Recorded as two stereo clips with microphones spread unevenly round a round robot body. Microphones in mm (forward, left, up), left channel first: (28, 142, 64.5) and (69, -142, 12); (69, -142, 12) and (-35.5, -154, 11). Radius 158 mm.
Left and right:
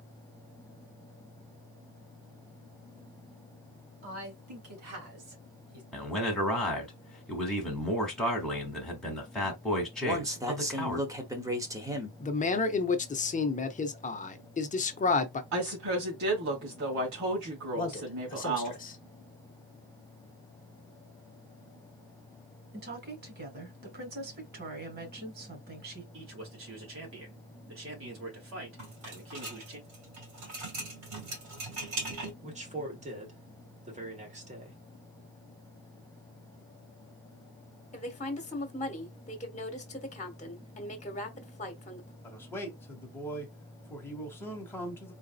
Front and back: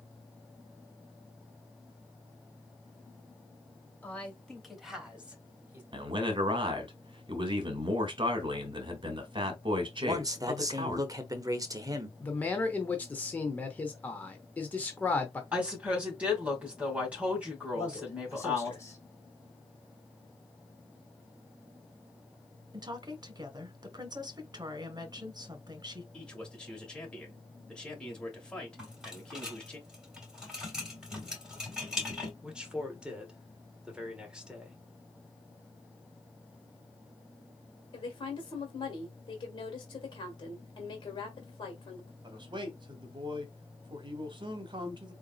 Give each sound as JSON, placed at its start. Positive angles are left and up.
{"t": 4.0, "sound": "a man speaking", "azimuth_deg": -65, "distance_m": 2.0}
{"t": 5.9, "sound": "a man speaking", "azimuth_deg": -165, "distance_m": 1.3}
{"t": 10.0, "sound": "a man speaking", "azimuth_deg": -140, "distance_m": 1.1}
{"t": 12.2, "sound": "a man speaking", "azimuth_deg": 55, "distance_m": 0.8}
{"t": 15.5, "sound": "a woman speaking", "azimuth_deg": -95, "distance_m": 2.5}
{"t": 17.8, "sound": "a man speaking", "azimuth_deg": 45, "distance_m": 1.2}
{"t": 22.7, "sound": "a woman speaking", "azimuth_deg": -130, "distance_m": 1.6}
{"t": 26.1, "sound": "a man speaking", "azimuth_deg": -75, "distance_m": 2.5}
{"t": 28.8, "sound": "a rattle", "azimuth_deg": -90, "distance_m": 3.0}
{"t": 32.4, "sound": "a man speaking", "azimuth_deg": -100, "distance_m": 1.6}
{"t": 37.9, "sound": "a woman speaking", "azimuth_deg": 30, "distance_m": 1.4}
{"t": 42.2, "sound": "a man speaking", "azimuth_deg": -170, "distance_m": 1.3}